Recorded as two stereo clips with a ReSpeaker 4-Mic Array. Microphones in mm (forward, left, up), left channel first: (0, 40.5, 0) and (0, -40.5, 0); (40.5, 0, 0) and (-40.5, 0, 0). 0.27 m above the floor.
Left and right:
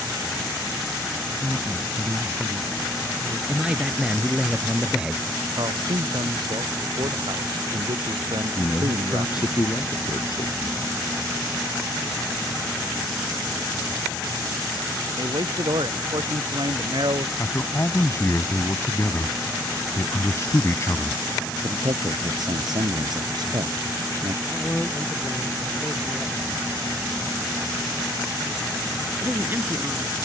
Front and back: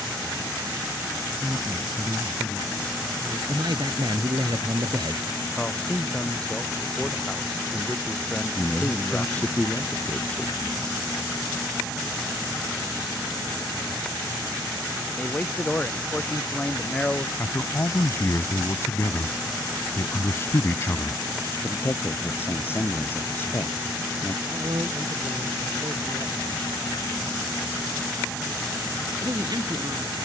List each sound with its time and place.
1.4 s a man speaking: 160° right; by 3.4 s 140° right
3.5 s a man speaking: 170° right
5.5 s a man speaking: 80° right
8.6 s a man speaking: 70° left
15.2 s a man speaking: 75° right
17.4 s a man speaking: 50° left
21.6 s a man speaking: 60° right
24.4 s a man speaking: 160° left
29.2 s a woman speaking: 150° right